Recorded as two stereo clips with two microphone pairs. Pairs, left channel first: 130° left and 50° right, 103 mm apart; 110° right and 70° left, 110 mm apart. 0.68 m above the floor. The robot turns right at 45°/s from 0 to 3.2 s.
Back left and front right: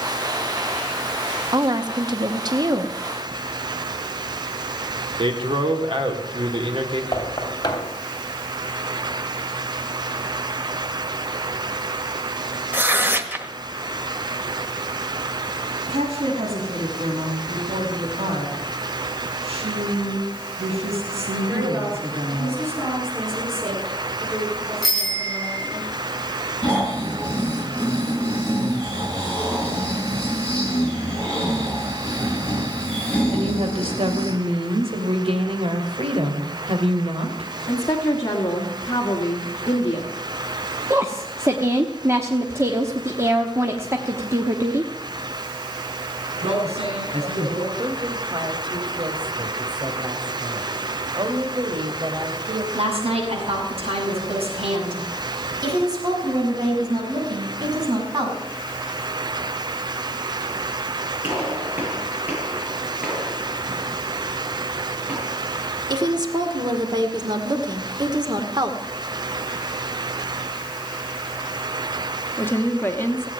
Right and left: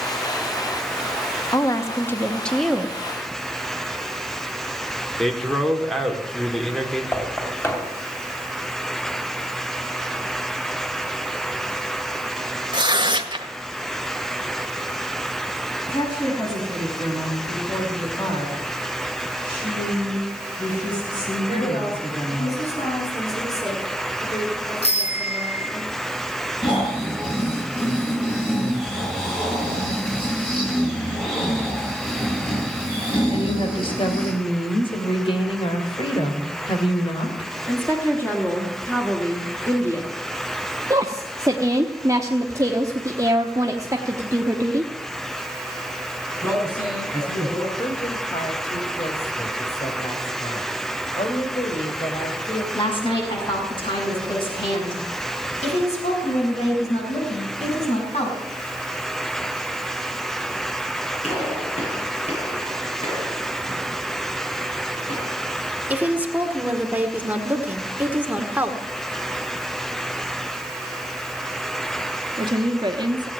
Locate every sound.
1.5 s a woman speaking: 75° right, 1.2 m; by 3.0 s 10° right, 1.2 m
5.2 s a man speaking: 25° right, 2.5 m
7.1 s knocking: 175° right, 2.5 m
12.7 s tearing paper: 25° left, 1.5 m
15.8 s a woman speaking: 55° right, 5.5 m
21.5 s a woman speaking: 115° right, 9 m
24.8 s a bicycle bell: 140° right, 9.5 m
26.6 s snoring: 150° right, 8.5 m
33.3 s a woman speaking: 70° right, 2.5 m
37.7 s a woman speaking: straight behind, 2 m
40.9 s a woman speaking: 15° left, 1.1 m
46.4 s a man speaking: 45° right, 6 m
47.8 s a woman speaking: 90° right, 2.5 m
52.8 s a woman speaking: 70° right, 7 m
55.6 s a woman speaking: 100° right, 6.5 m
61.2 s a gunshot: 125° right, 8.5 m
65.9 s a woman speaking: 5° right, 2 m
72.4 s a woman speaking: 75° left, 1.2 m